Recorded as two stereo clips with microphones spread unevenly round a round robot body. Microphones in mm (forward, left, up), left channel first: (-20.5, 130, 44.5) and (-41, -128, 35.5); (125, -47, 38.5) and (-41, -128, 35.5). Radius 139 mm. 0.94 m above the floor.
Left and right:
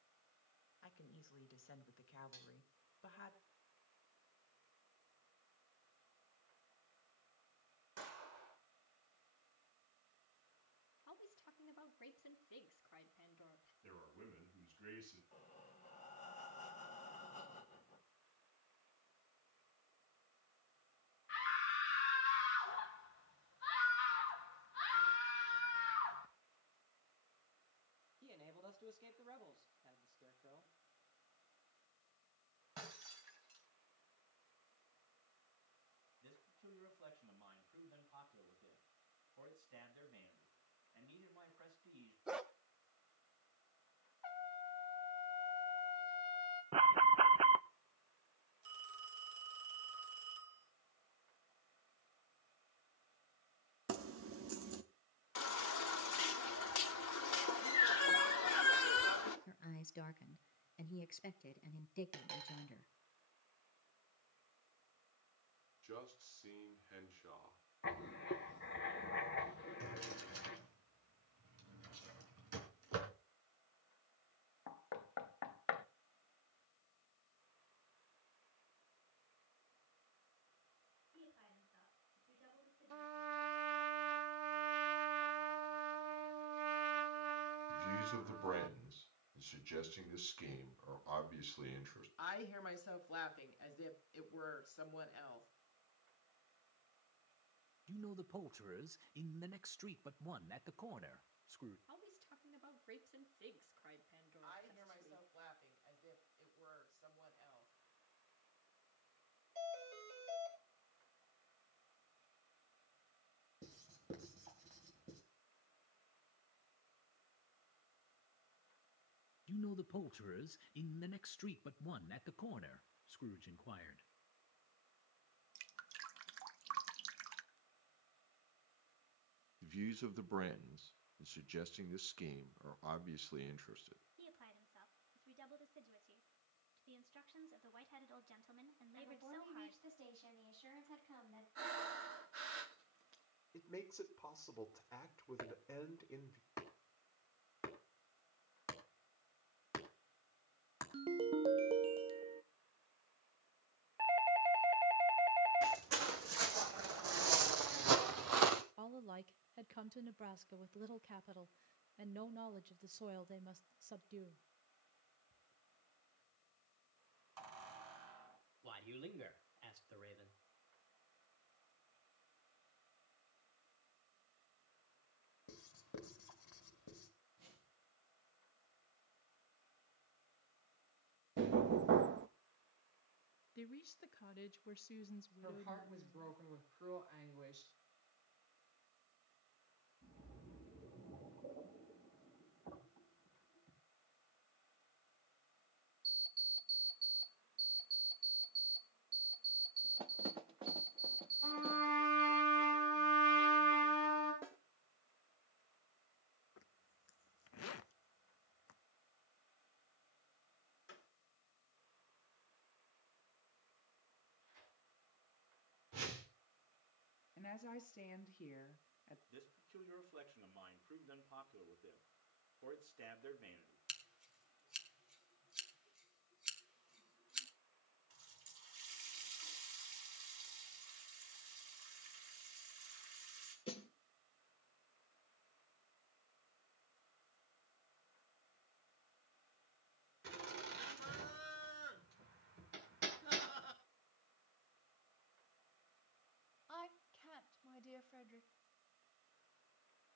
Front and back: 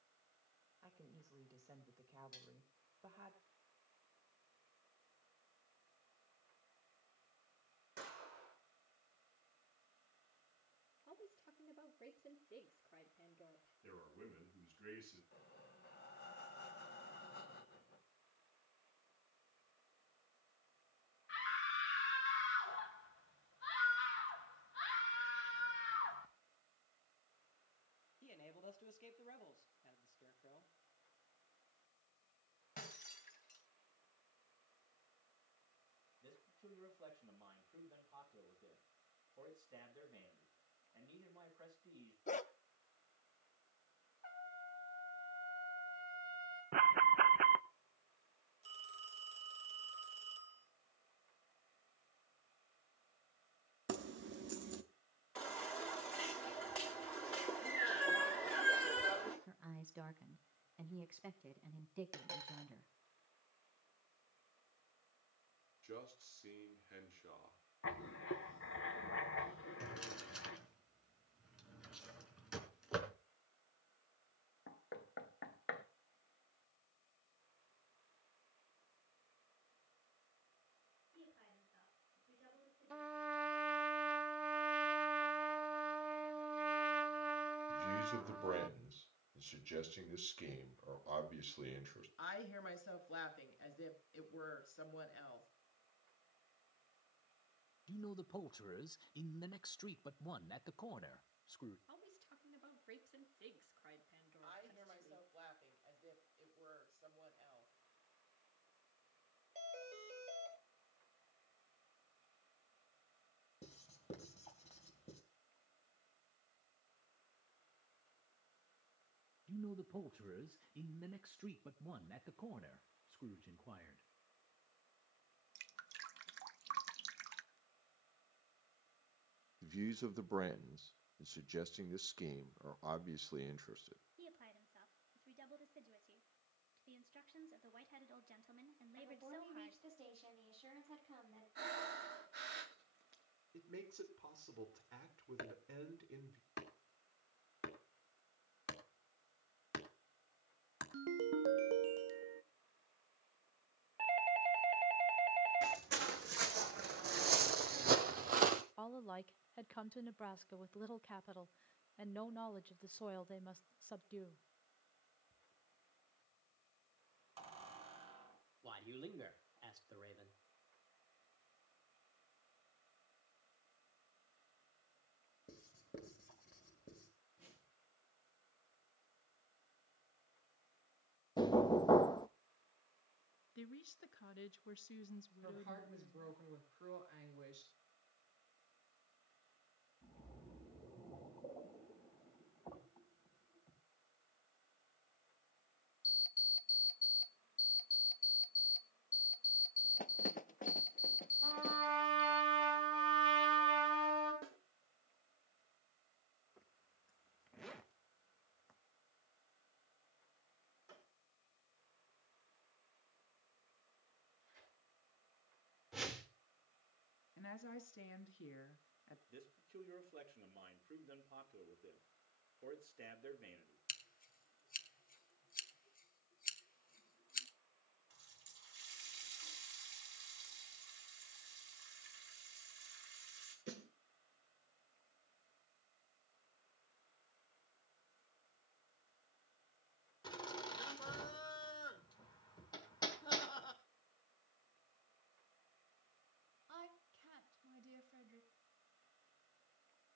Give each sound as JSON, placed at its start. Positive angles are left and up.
{"t": 0.8, "sound": "a woman speaking", "azimuth_deg": 130, "distance_m": 1.9}
{"t": 2.3, "sound": "dishes clattering", "azimuth_deg": -15, "distance_m": 4.0}
{"t": 8.0, "sound": "a gunshot", "azimuth_deg": -125, "distance_m": 9.5}
{"t": 11.1, "sound": "a woman speaking", "azimuth_deg": 100, "distance_m": 1.6}
{"t": 13.8, "sound": "a man speaking", "azimuth_deg": -120, "distance_m": 6.5}
{"t": 15.3, "sound": "breathing", "azimuth_deg": 25, "distance_m": 1.2}
{"t": 21.3, "sound": "a scream", "azimuth_deg": 40, "distance_m": 0.9}
{"t": 28.2, "sound": "a man speaking", "azimuth_deg": -20, "distance_m": 2.5}
{"t": 32.8, "sound": "breaking glass", "azimuth_deg": -20, "distance_m": 5.5}
{"t": 36.2, "sound": "a man speaking", "azimuth_deg": -85, "distance_m": 9.5}
{"t": 42.3, "sound": "a dog barking", "azimuth_deg": -5, "distance_m": 0.6}
{"t": 44.2, "sound": "a trumpet", "azimuth_deg": 90, "distance_m": 1.3}
{"t": 46.7, "sound": "an alarm", "azimuth_deg": -155, "distance_m": 0.6}
{"t": 48.6, "sound": "a phone ringing", "azimuth_deg": -100, "distance_m": 3.5}
{"t": 53.9, "sound": "keys jangling", "azimuth_deg": -135, "distance_m": 1.1}
{"t": 55.4, "sound": "a baby crying", "azimuth_deg": 115, "distance_m": 2.0}
{"t": 59.5, "sound": "a woman speaking", "azimuth_deg": 130, "distance_m": 1.0}
{"t": 62.1, "sound": "a dropped coin", "azimuth_deg": -80, "distance_m": 3.0}
{"t": 65.8, "sound": "a man speaking", "azimuth_deg": -125, "distance_m": 2.5}
{"t": 67.8, "sound": "writing", "azimuth_deg": 30, "distance_m": 1.0}
{"t": 69.8, "sound": "a drawer", "azimuth_deg": -65, "distance_m": 4.0}
{"t": 74.7, "sound": "knocking", "azimuth_deg": 65, "distance_m": 0.6}
{"t": 81.1, "sound": "a woman speaking", "azimuth_deg": -125, "distance_m": 9.5}
{"t": 82.9, "sound": "a trumpet", "azimuth_deg": -70, "distance_m": 0.6}
{"t": 87.7, "sound": "a man speaking", "azimuth_deg": -105, "distance_m": 4.0}
{"t": 92.2, "sound": "a woman speaking", "azimuth_deg": 50, "distance_m": 1.7}
{"t": 97.9, "sound": "a man speaking", "azimuth_deg": -25, "distance_m": 0.7}
{"t": 101.9, "sound": "a woman speaking", "azimuth_deg": -140, "distance_m": 3.0}
{"t": 104.4, "sound": "a woman speaking", "azimuth_deg": -100, "distance_m": 5.0}
{"t": 109.5, "sound": "a doorbell", "azimuth_deg": -105, "distance_m": 5.0}
{"t": 113.6, "sound": "writing", "azimuth_deg": -30, "distance_m": 2.5}
{"t": 119.5, "sound": "a man speaking", "azimuth_deg": 125, "distance_m": 0.5}
{"t": 125.5, "sound": "dripping", "azimuth_deg": -130, "distance_m": 0.6}
{"t": 129.6, "sound": "a man speaking", "azimuth_deg": -85, "distance_m": 0.9}
{"t": 134.2, "sound": "a woman speaking", "azimuth_deg": -115, "distance_m": 2.0}
{"t": 139.0, "sound": "a woman speaking", "azimuth_deg": -95, "distance_m": 9.0}
{"t": 141.6, "sound": "breathing", "azimuth_deg": -130, "distance_m": 2.5}
{"t": 143.5, "sound": "a man speaking", "azimuth_deg": 170, "distance_m": 1.9}
{"t": 145.4, "sound": "chopping", "azimuth_deg": 5, "distance_m": 2.0}
{"t": 150.9, "sound": "a ringtone", "azimuth_deg": -165, "distance_m": 0.5}
{"t": 154.0, "sound": "a doorbell", "azimuth_deg": -155, "distance_m": 0.9}
{"t": 155.6, "sound": "footsteps", "azimuth_deg": -130, "distance_m": 4.5}
{"t": 158.8, "sound": "a woman speaking", "azimuth_deg": -55, "distance_m": 0.7}
{"t": 165.3, "sound": "a squeak", "azimuth_deg": -95, "distance_m": 3.5}
{"t": 168.6, "sound": "a man speaking", "azimuth_deg": -85, "distance_m": 3.0}
{"t": 175.5, "sound": "writing", "azimuth_deg": 80, "distance_m": 1.7}
{"t": 177.4, "sound": "a whoosh", "azimuth_deg": -75, "distance_m": 8.0}
{"t": 181.4, "sound": "knocking", "azimuth_deg": -45, "distance_m": 0.6}
{"t": 183.6, "sound": "a woman speaking", "azimuth_deg": 30, "distance_m": 0.6}
{"t": 185.4, "sound": "a woman speaking", "azimuth_deg": -145, "distance_m": 3.0}
{"t": 190.0, "sound": "a splash", "azimuth_deg": -40, "distance_m": 6.0}
{"t": 196.0, "sound": "an alarm clock", "azimuth_deg": -20, "distance_m": 0.6}
{"t": 201.4, "sound": "a trumpet", "azimuth_deg": -90, "distance_m": 7.0}
{"t": 204.4, "sound": "a snare drum", "azimuth_deg": -175, "distance_m": 1.9}
{"t": 206.6, "sound": "a zipper", "azimuth_deg": 115, "distance_m": 0.5}
{"t": 210.9, "sound": "a gunshot", "azimuth_deg": 130, "distance_m": 1.9}
{"t": 214.1, "sound": "tearing paper", "azimuth_deg": -110, "distance_m": 8.0}
{"t": 215.9, "sound": "a whoosh", "azimuth_deg": -65, "distance_m": 3.0}
{"t": 217.4, "sound": "a woman speaking", "azimuth_deg": 25, "distance_m": 1.4}
{"t": 219.3, "sound": "a man speaking", "azimuth_deg": -115, "distance_m": 2.5}
{"t": 223.9, "sound": "scissors", "azimuth_deg": -10, "distance_m": 1.2}
{"t": 228.1, "sound": "a running tap", "azimuth_deg": -130, "distance_m": 4.5}
{"t": 233.7, "sound": "a snare drum", "azimuth_deg": 155, "distance_m": 1.4}
{"t": 240.2, "sound": "laughter", "azimuth_deg": -40, "distance_m": 3.0}
{"t": 242.7, "sound": "hammering", "azimuth_deg": -40, "distance_m": 3.5}
{"t": 246.7, "sound": "a woman speaking", "azimuth_deg": 175, "distance_m": 2.0}